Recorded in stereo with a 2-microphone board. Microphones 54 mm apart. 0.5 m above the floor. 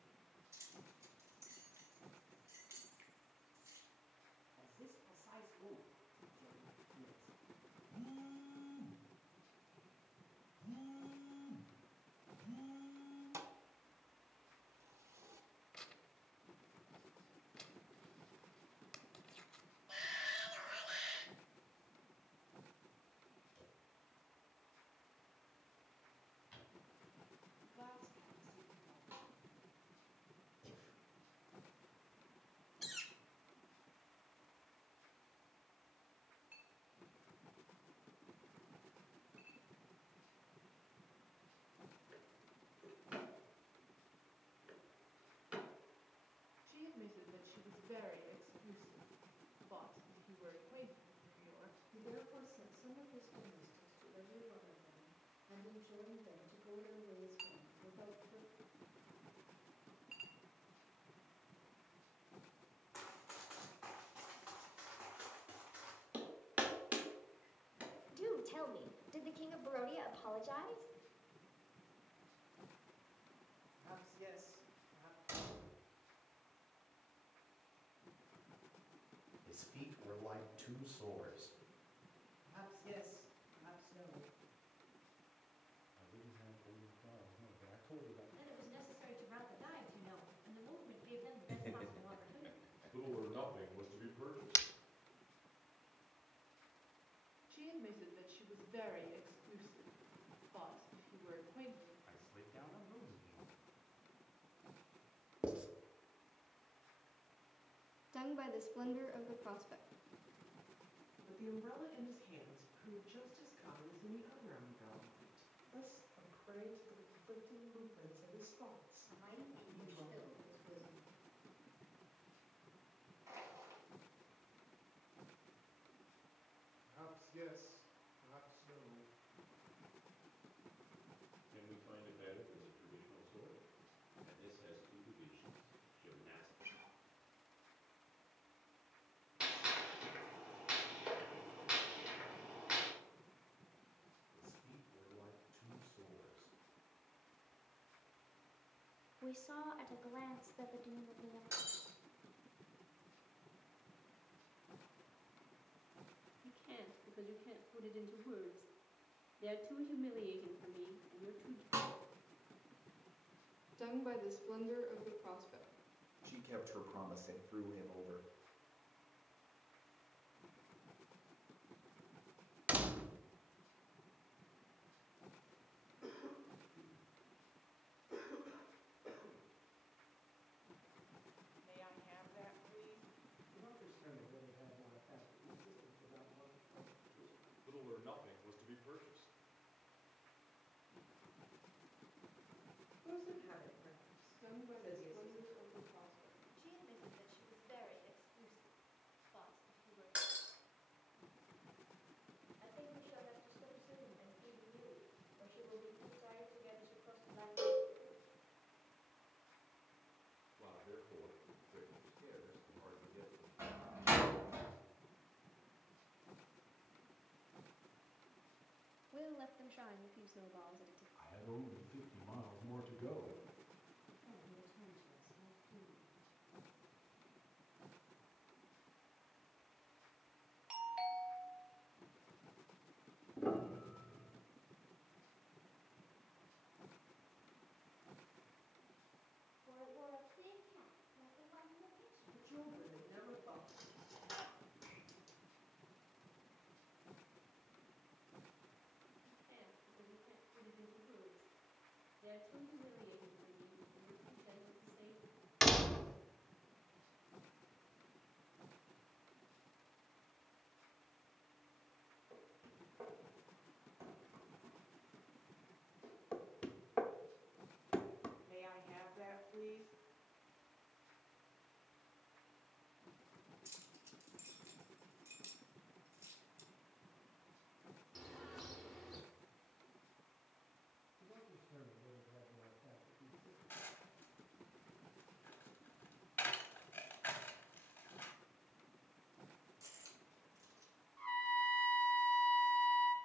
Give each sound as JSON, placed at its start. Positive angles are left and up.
{"t": 0.5, "sound": "keys jangling", "side_deg": -60, "distance_m": 2.5}
{"t": 3.0, "sound": "a finger snap", "side_deg": -35, "distance_m": 1.5}
{"t": 4.6, "sound": "a man speaking", "side_deg": -45, "distance_m": 3.5}
{"t": 7.9, "sound": "a phone buzzing", "side_deg": -10, "distance_m": 3.0}
{"t": 13.3, "sound": "a thud", "side_deg": -60, "distance_m": 0.6}
{"t": 15.7, "sound": "tearing paper", "side_deg": 10, "distance_m": 0.6}
{"t": 19.9, "sound": "a shout", "side_deg": -10, "distance_m": 0.9}
{"t": 23.6, "sound": "a drawer", "side_deg": 10, "distance_m": 2.5}
{"t": 27.6, "sound": "a woman speaking", "side_deg": 20, "distance_m": 1.2}
{"t": 29.1, "sound": "a snare drum", "side_deg": -45, "distance_m": 1.3}
{"t": 30.6, "sound": "breathing", "side_deg": -5, "distance_m": 1.5}
{"t": 32.8, "sound": "a bird", "side_deg": 0, "distance_m": 0.9}
{"t": 36.5, "sound": "a clink", "side_deg": -30, "distance_m": 1.4}
{"t": 42.1, "sound": "a drawer", "side_deg": -20, "distance_m": 1.8}
{"t": 46.7, "sound": "a woman speaking", "side_deg": -55, "distance_m": 1.5}
{"t": 51.9, "sound": "a woman speaking", "side_deg": -60, "distance_m": 2.5}
{"t": 57.4, "sound": "a clink", "side_deg": -5, "distance_m": 0.8}
{"t": 62.9, "sound": "running footsteps", "side_deg": 0, "distance_m": 1.7}
{"t": 66.1, "sound": "hammering", "side_deg": -30, "distance_m": 1.2}
{"t": 68.1, "sound": "a woman speaking", "side_deg": 10, "distance_m": 1.0}
{"t": 73.8, "sound": "a man speaking", "side_deg": -65, "distance_m": 1.7}
{"t": 75.3, "sound": "a door slam", "side_deg": -45, "distance_m": 1.5}
{"t": 79.5, "sound": "a man speaking", "side_deg": -20, "distance_m": 2.5}
{"t": 82.5, "sound": "a man speaking", "side_deg": -25, "distance_m": 3.0}
{"t": 86.0, "sound": "a man speaking", "side_deg": 15, "distance_m": 1.5}
{"t": 88.4, "sound": "a woman speaking", "side_deg": -20, "distance_m": 4.0}
{"t": 91.5, "sound": "laughter", "side_deg": 10, "distance_m": 1.6}
{"t": 92.9, "sound": "a man speaking", "side_deg": -20, "distance_m": 1.7}
{"t": 94.5, "sound": "breaking glass", "side_deg": 70, "distance_m": 0.5}
{"t": 97.5, "sound": "a woman speaking", "side_deg": -25, "distance_m": 1.4}
{"t": 102.1, "sound": "a man speaking", "side_deg": 15, "distance_m": 1.2}
{"t": 105.4, "sound": "writing", "side_deg": -20, "distance_m": 0.7}
{"t": 108.1, "sound": "a woman speaking", "side_deg": -10, "distance_m": 0.8}
{"t": 111.3, "sound": "a woman speaking", "side_deg": -10, "distance_m": 3.0}
{"t": 115.7, "sound": "a woman speaking", "side_deg": -40, "distance_m": 3.0}
{"t": 119.1, "sound": "a woman speaking", "side_deg": -40, "distance_m": 2.5}
{"t": 123.3, "sound": "crushing", "side_deg": -70, "distance_m": 2.5}
{"t": 126.9, "sound": "a man speaking", "side_deg": -45, "distance_m": 1.1}
{"t": 131.5, "sound": "a man speaking", "side_deg": -5, "distance_m": 3.0}
{"t": 136.6, "sound": "a guitar", "side_deg": -50, "distance_m": 0.6}
{"t": 139.4, "sound": "a gunshot", "side_deg": -15, "distance_m": 2.0}
{"t": 144.3, "sound": "a man speaking", "side_deg": 15, "distance_m": 2.5}
{"t": 149.2, "sound": "a woman speaking", "side_deg": 15, "distance_m": 0.9}
{"t": 151.5, "sound": "breaking glass", "side_deg": -60, "distance_m": 3.5}
{"t": 156.4, "sound": "a woman speaking", "side_deg": -20, "distance_m": 1.1}
{"t": 161.7, "sound": "a snare drum", "side_deg": -60, "distance_m": 1.2}
{"t": 163.8, "sound": "a woman speaking", "side_deg": -10, "distance_m": 1.3}
{"t": 166.2, "sound": "a man speaking", "side_deg": -55, "distance_m": 1.1}
{"t": 172.7, "sound": "a door slam", "side_deg": -30, "distance_m": 0.5}
{"t": 176.0, "sound": "a cough", "side_deg": -10, "distance_m": 1.2}
{"t": 181.6, "sound": "a woman speaking", "side_deg": 25, "distance_m": 0.8}
{"t": 183.5, "sound": "a man speaking", "side_deg": -20, "distance_m": 3.0}
{"t": 187.7, "sound": "a man speaking", "side_deg": -25, "distance_m": 1.4}
{"t": 193.1, "sound": "a woman speaking", "side_deg": 15, "distance_m": 1.2}
{"t": 194.4, "sound": "a woman speaking", "side_deg": -50, "distance_m": 3.0}
{"t": 196.6, "sound": "a woman speaking", "side_deg": 20, "distance_m": 1.4}
{"t": 200.2, "sound": "breaking glass", "side_deg": -25, "distance_m": 1.8}
{"t": 202.6, "sound": "a woman speaking", "side_deg": -35, "distance_m": 2.5}
{"t": 207.6, "sound": "a cowbell", "side_deg": -45, "distance_m": 1.7}
{"t": 210.6, "sound": "a man speaking", "side_deg": -60, "distance_m": 1.2}
{"t": 213.6, "sound": "a door slam", "side_deg": -55, "distance_m": 2.5}
{"t": 219.1, "sound": "a woman speaking", "side_deg": -20, "distance_m": 0.7}
{"t": 221.2, "sound": "a man speaking", "side_deg": 15, "distance_m": 1.4}
{"t": 224.2, "sound": "a woman speaking", "side_deg": -25, "distance_m": 3.0}
{"t": 230.7, "sound": "a doorbell", "side_deg": -15, "distance_m": 1.1}
{"t": 233.4, "sound": "a piano", "side_deg": 5, "distance_m": 0.6}
{"t": 239.7, "sound": "a woman speaking", "side_deg": -40, "distance_m": 3.0}
{"t": 242.3, "sound": "a woman speaking", "side_deg": -65, "distance_m": 2.5}
{"t": 243.7, "sound": "a dropped coin", "side_deg": 0, "distance_m": 1.6}
{"t": 249.2, "sound": "a woman speaking", "side_deg": -65, "distance_m": 3.0}
{"t": 255.6, "sound": "a door slam", "side_deg": 5, "distance_m": 0.7}
{"t": 262.3, "sound": "knocking", "side_deg": -55, "distance_m": 1.8}
{"t": 266.3, "sound": "knocking", "side_deg": 20, "distance_m": 0.5}
{"t": 268.4, "sound": "a woman speaking", "side_deg": -15, "distance_m": 1.3}
{"t": 273.6, "sound": "keys jangling", "side_deg": -55, "distance_m": 1.1}
{"t": 278.1, "sound": "a bird", "side_deg": 5, "distance_m": 1.1}
{"t": 281.2, "sound": "a man speaking", "side_deg": 20, "distance_m": 3.0}
{"t": 283.7, "sound": "dishes clattering", "side_deg": 35, "distance_m": 0.7}
{"t": 289.8, "sound": "a dropped coin", "side_deg": -80, "distance_m": 2.0}
{"t": 291.2, "sound": "a trumpet", "side_deg": 25, "distance_m": 0.6}